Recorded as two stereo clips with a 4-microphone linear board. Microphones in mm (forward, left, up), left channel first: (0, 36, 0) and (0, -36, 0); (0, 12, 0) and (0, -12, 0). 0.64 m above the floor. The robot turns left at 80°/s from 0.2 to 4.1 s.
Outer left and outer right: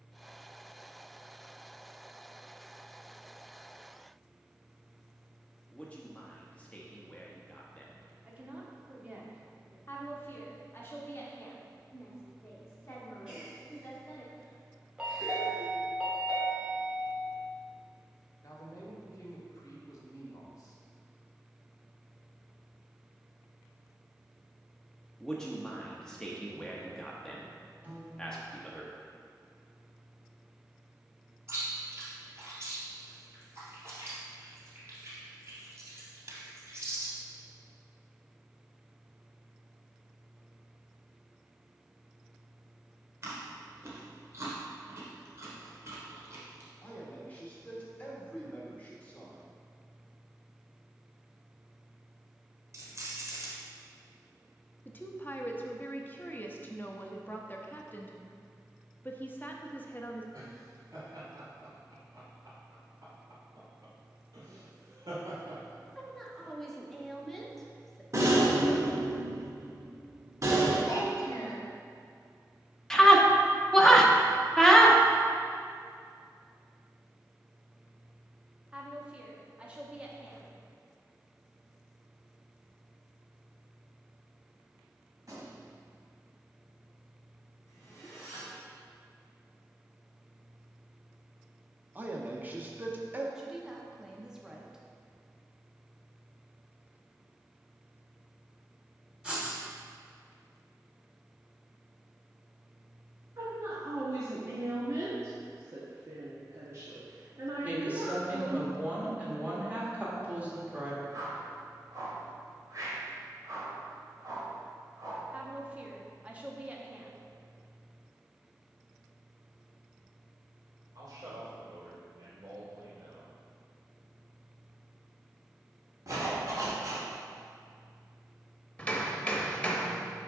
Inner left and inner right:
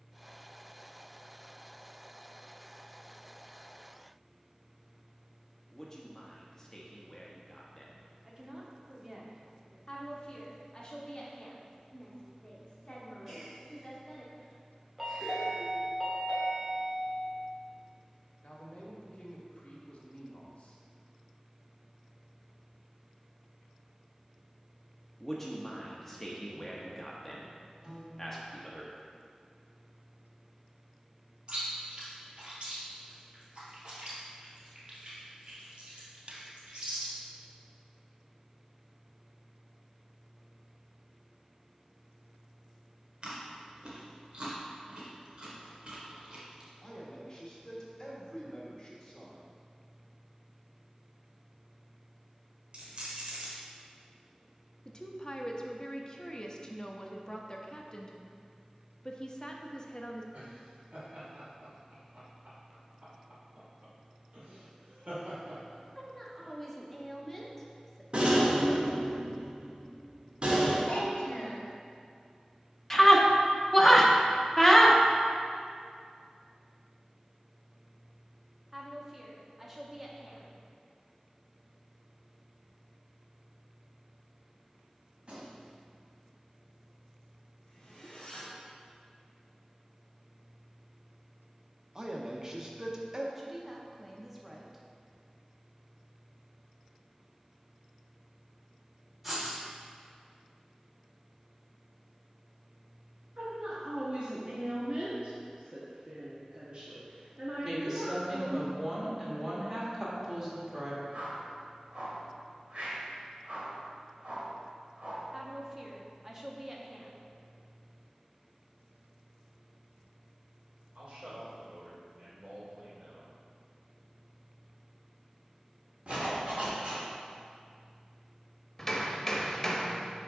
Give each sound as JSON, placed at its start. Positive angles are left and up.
{"t": 5.7, "sound": "a man speaking", "side_deg": 20, "distance_m": 0.8}
{"t": 8.2, "sound": "a woman speaking", "side_deg": -25, "distance_m": 1.1}
{"t": 9.9, "sound": "a woman speaking", "side_deg": 30, "distance_m": 1.0}
{"t": 11.9, "sound": "a woman speaking", "side_deg": 35, "distance_m": 1.5}
{"t": 13.3, "sound": "a gasp", "side_deg": -15, "distance_m": 1.8}
{"t": 15.0, "sound": "a chime", "side_deg": -20, "distance_m": 1.5}
{"t": 18.4, "sound": "a man speaking", "side_deg": 50, "distance_m": 1.3}
{"t": 25.2, "sound": "a man speaking", "side_deg": 10, "distance_m": 0.7}
{"t": 27.8, "sound": "a piano", "side_deg": -20, "distance_m": 1.6}
{"t": 31.5, "sound": "chewing", "side_deg": -40, "distance_m": 2.0}
{"t": 36.3, "sound": "a snare drum", "side_deg": -45, "distance_m": 0.6}
{"t": 43.2, "sound": "chewing", "side_deg": -40, "distance_m": 1.4}
{"t": 46.8, "sound": "a man speaking", "side_deg": 20, "distance_m": 1.5}
{"t": 52.7, "sound": "keys jangling", "side_deg": -45, "distance_m": 1.4}
{"t": 54.9, "sound": "a woman speaking", "side_deg": 25, "distance_m": 0.6}
{"t": 60.3, "sound": "laughter", "side_deg": -60, "distance_m": 2.0}
{"t": 66.0, "sound": "a woman speaking", "side_deg": 5, "distance_m": 0.8}
{"t": 68.1, "sound": "a rattle", "side_deg": -45, "distance_m": 1.1}
{"t": 70.9, "sound": "a child speaking", "side_deg": 55, "distance_m": 1.1}
{"t": 72.9, "sound": "a scream", "side_deg": 5, "distance_m": 0.7}
{"t": 78.7, "sound": "a woman speaking", "side_deg": -15, "distance_m": 0.9}
{"t": 85.2, "sound": "a gunshot", "side_deg": -50, "distance_m": 1.7}
{"t": 87.7, "sound": "a zipper", "side_deg": 40, "distance_m": 2.0}
{"t": 92.0, "sound": "a man speaking", "side_deg": -25, "distance_m": 0.7}
{"t": 93.3, "sound": "a woman speaking", "side_deg": -10, "distance_m": 0.6}
{"t": 99.2, "sound": "writing", "side_deg": -15, "distance_m": 1.8}
{"t": 103.4, "sound": "a woman speaking", "side_deg": -40, "distance_m": 0.8}
{"t": 107.6, "sound": "a woman speaking", "side_deg": -20, "distance_m": 1.5}
{"t": 111.1, "sound": "a whoosh", "side_deg": -55, "distance_m": 1.4}
{"t": 115.3, "sound": "a woman speaking", "side_deg": -20, "distance_m": 0.6}
{"t": 121.0, "sound": "a man speaking", "side_deg": -60, "distance_m": 2.5}
{"t": 126.1, "sound": "a zipper", "side_deg": -50, "distance_m": 2.0}
{"t": 128.8, "sound": "hammering", "side_deg": 20, "distance_m": 0.6}